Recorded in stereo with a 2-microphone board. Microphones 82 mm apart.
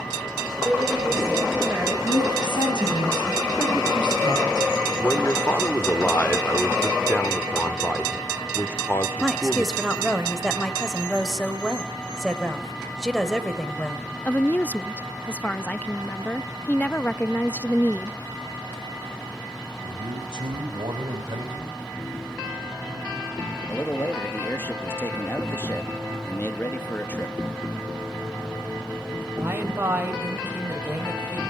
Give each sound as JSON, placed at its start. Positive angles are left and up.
{"t": 0.6, "sound": "a woman speaking", "side_deg": 0, "distance_m": 4.5}
{"t": 2.0, "sound": "a woman speaking", "side_deg": 65, "distance_m": 5.5}
{"t": 5.0, "sound": "a man speaking", "side_deg": 25, "distance_m": 2.0}
{"t": 9.2, "sound": "a woman speaking", "side_deg": 0, "distance_m": 3.0}
{"t": 14.2, "sound": "a woman speaking", "side_deg": 20, "distance_m": 0.6}
{"t": 19.8, "sound": "a man speaking", "side_deg": -80, "distance_m": 2.5}
{"t": 23.7, "sound": "a man speaking", "side_deg": 25, "distance_m": 1.4}
{"t": 29.4, "sound": "a woman speaking", "side_deg": -25, "distance_m": 4.5}